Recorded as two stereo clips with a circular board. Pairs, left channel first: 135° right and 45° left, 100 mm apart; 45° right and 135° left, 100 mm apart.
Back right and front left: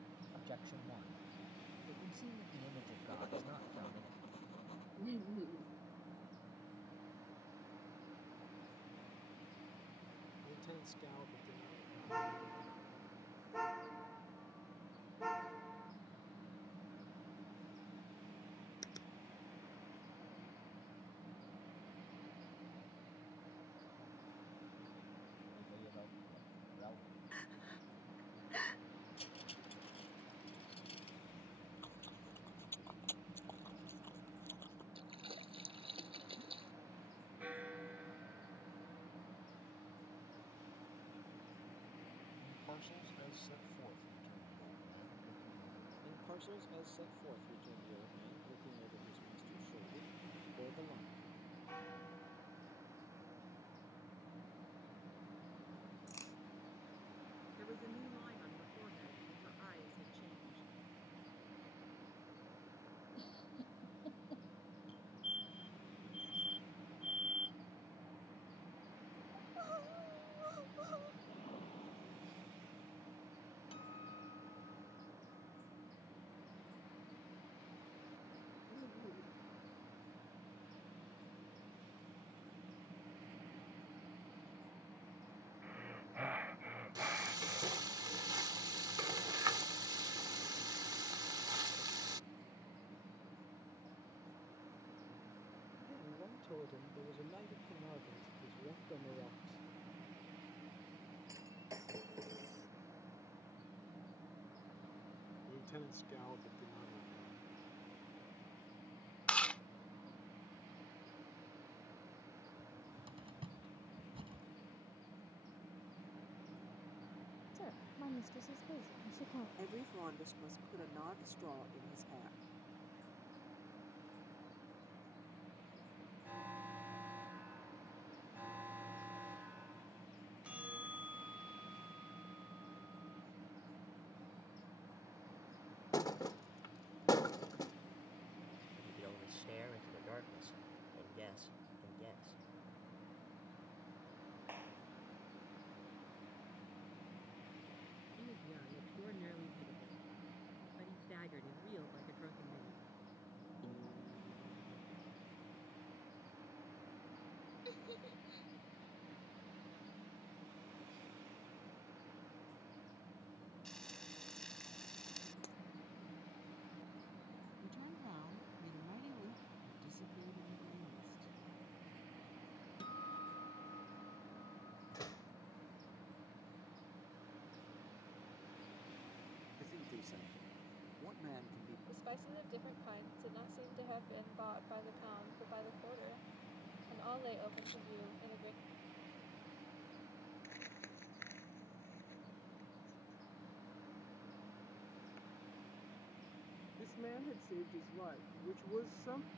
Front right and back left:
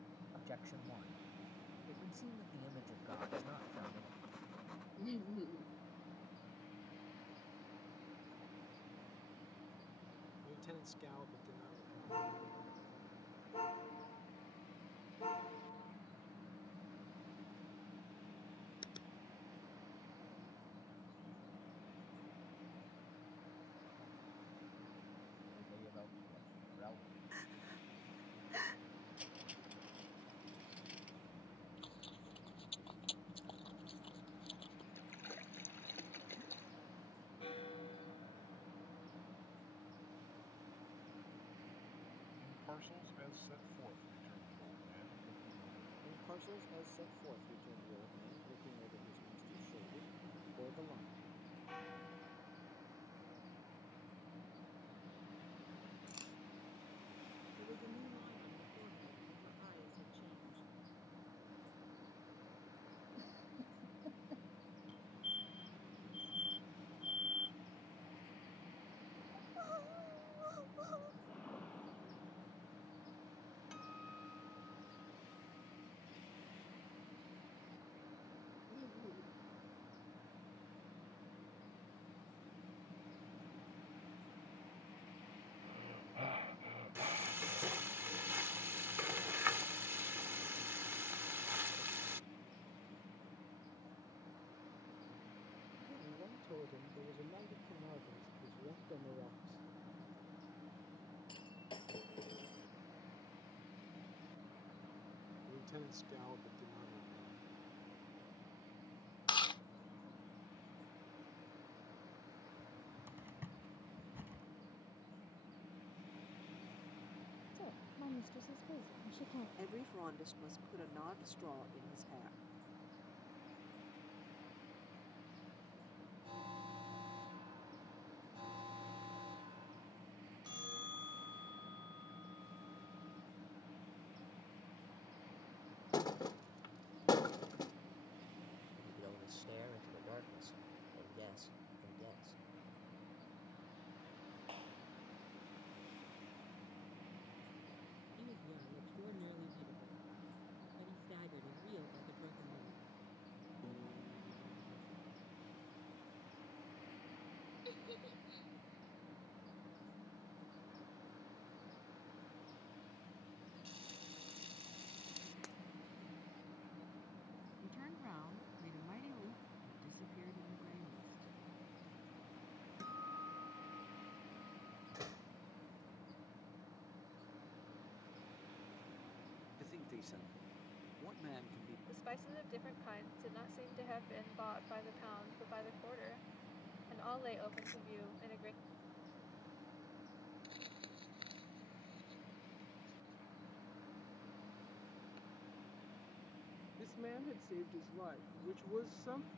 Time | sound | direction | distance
0.3 | a man speaking | 80° left | ?
3.1 | writing | 140° right | ?
5.0 | laughter | 25° left | ?
10.4 | a man speaking | 135° right | ?
11.9 | a car horn | 45° right | ?
18.8 | a finger snap | 85° right | ?
25.5 | a man speaking | 115° right | ?
27.3 | crying | 165° left | ?
29.2 | cutlery clinking | 150° right | ?
31.2 | chewing | 65° right | ?
35.0 | a splash | 20° left | ?
37.4 | a bell | 30° right | ?
42.4 | a man speaking | 155° right | ?
46.0 | a man speaking | 70° left | ?
51.7 | a bell | 130° right | ?
56.1 | a crack | 170° left | ?
57.6 | a woman speaking | 135° left | ?
63.1 | a giggle | 165° right | ?
64.9 | a fire alarm | 145° right | ?
69.3 | crying | 85° left | ?
71.2 | a whoosh | 120° right | ?
73.7 | a guitar | 145° right | ?
78.7 | laughter | 120° right | ?
85.6 | breathing | 120° left | ?
87.0 | frying | 75° left | ?
95.8 | a man speaking | 130° left | ?
101.3 | breaking glass | 10° right | ?
105.5 | a man speaking | 170° left | ?
109.3 | chewing | 60° right | ?
112.6 | a cupboard door | 65° left | ?
117.5 | a woman speaking | 75° right | ?
119.6 | a woman speaking | 70° left | ?
126.2 | an alarm | 115° left | ?
130.4 | a bell | 120° left | ?
135.9 | a thud | 85° right | ?
138.8 | a man speaking | 120° left | ?
144.5 | a clap | 115° left | ?
148.2 | a man speaking | 150° left | ?
153.6 | a piano | 110° right | ?
157.7 | a giggle | 85° right | ?
163.7 | frying | 140° left | ?
165.4 | breaking glass | 135° right | ?
167.6 | a woman speaking | 60° left | ?
172.8 | a guitar | 170° right | ?
174.9 | a door slam | straight behind | ?
179.6 | a man speaking | 50° left | ?
181.9 | a woman speaking | 35° left | ?
187.5 | chopping | 110° right | ?
190.4 | crumpling | 160° left | ?
196.8 | a woman speaking | 150° right | ?